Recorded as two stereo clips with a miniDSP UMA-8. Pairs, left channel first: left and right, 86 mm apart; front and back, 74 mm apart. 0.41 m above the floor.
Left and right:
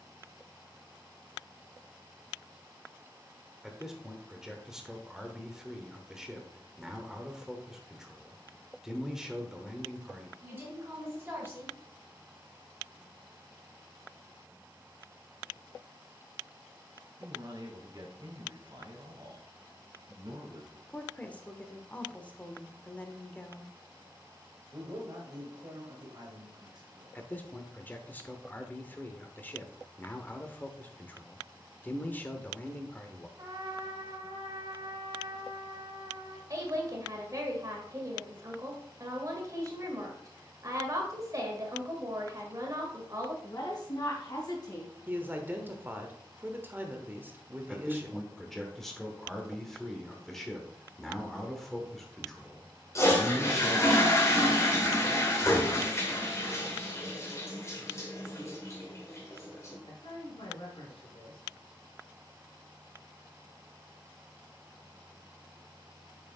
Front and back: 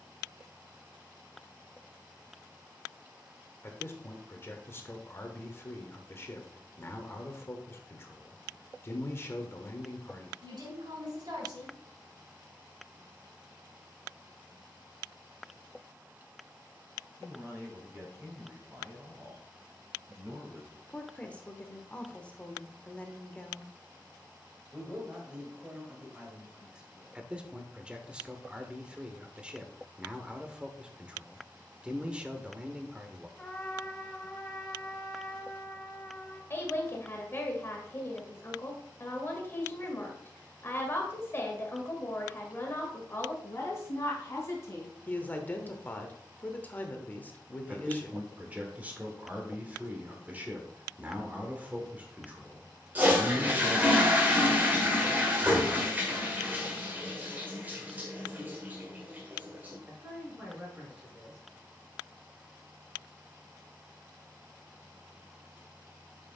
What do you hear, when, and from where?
3.6 s a man speaking: 10° right, 1.1 m
10.4 s a woman speaking: 155° right, 4 m
17.2 s a man speaking: 125° right, 2 m
20.9 s a woman speaking: 45° left, 0.9 m
24.7 s a man speaking: 105° right, 2 m
27.1 s a man speaking: 125° left, 0.8 m
33.4 s a trumpet: 75° right, 2.5 m
36.5 s a woman speaking: 50° right, 1.9 m
43.4 s a woman speaking: 50° left, 3 m
45.1 s a man speaking: 45° right, 1.0 m
47.7 s a man speaking: 170° left, 1.3 m
53.0 s a toilet flushing: 125° left, 1.7 m
59.9 s a man speaking: 115° left, 4 m